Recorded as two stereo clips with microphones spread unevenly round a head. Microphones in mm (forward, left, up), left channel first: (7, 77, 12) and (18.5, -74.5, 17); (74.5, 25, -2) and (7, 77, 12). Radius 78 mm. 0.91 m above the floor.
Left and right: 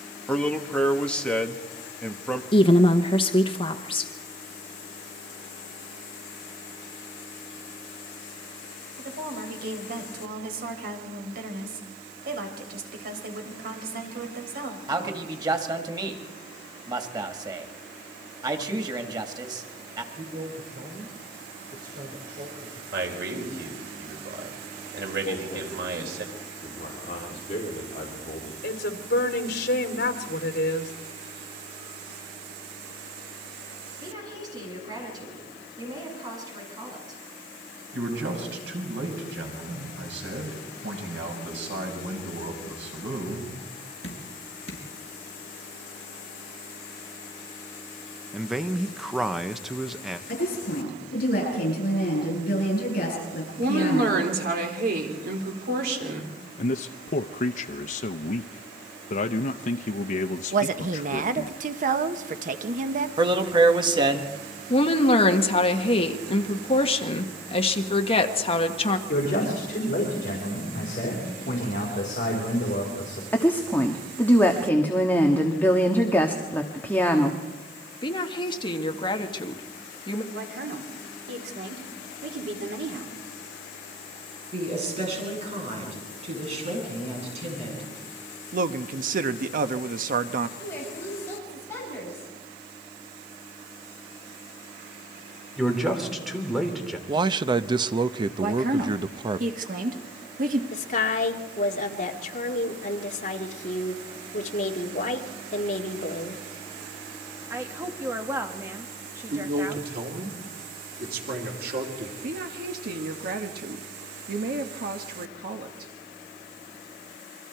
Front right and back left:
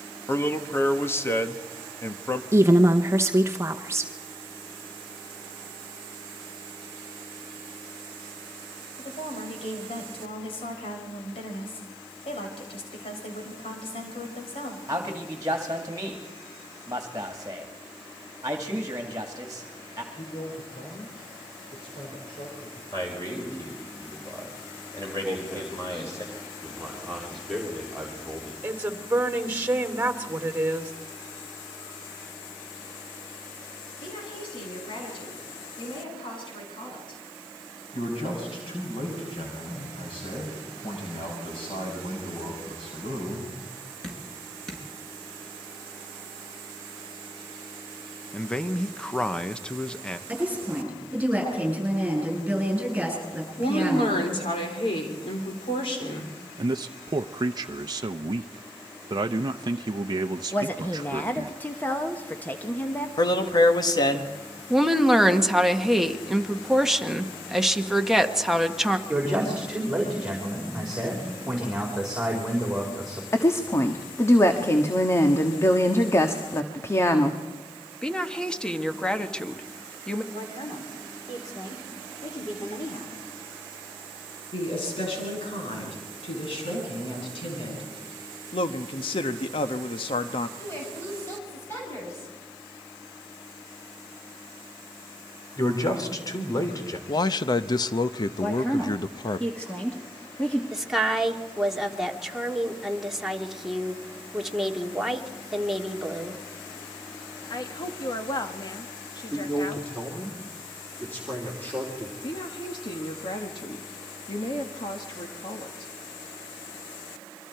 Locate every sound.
0.3 s a man speaking: 15° left, 1.6 m
2.5 s a woman speaking: 95° left, 0.9 m
9.0 s a woman speaking: 65° right, 4 m
14.9 s a man speaking: 150° right, 2 m
20.1 s a man speaking: 60° right, 4.5 m
22.9 s a man speaking: 110° right, 4 m
25.2 s a man speaking: 50° left, 3 m
28.6 s a woman speaking: 75° left, 2.5 m
34.0 s a woman speaking: 20° right, 8.5 m
37.9 s a man speaking: 85° right, 6 m
44.0 s dripping: 45° left, 5 m
48.3 s a man speaking: 5° left, 0.8 m
50.3 s a woman speaking: 65° left, 10 m
53.6 s a woman speaking: 65° right, 3.5 m
56.6 s a man speaking: 110° left, 0.7 m
60.5 s a woman speaking: 100° right, 1.1 m
63.2 s a man speaking: 30° right, 1.7 m
64.7 s a woman speaking: 50° left, 1.6 m
69.1 s a man speaking: 60° left, 4 m
73.3 s a woman speaking: 15° left, 1.4 m
78.0 s a woman speaking: 40° left, 1.4 m
80.3 s a woman speaking: 95° right, 3 m
84.5 s a woman speaking: 40° right, 9 m
88.5 s a man speaking: 55° right, 0.9 m
90.6 s a woman speaking: 20° left, 6.5 m
95.6 s a man speaking: 5° left, 3 m
97.1 s a man speaking: 30° right, 0.7 m
98.4 s a woman speaking: 115° right, 1.6 m
100.7 s a woman speaking: 55° left, 2 m
107.5 s a woman speaking: 15° right, 1.6 m
109.3 s a man speaking: 115° right, 3 m
112.2 s a woman speaking: 75° right, 1.3 m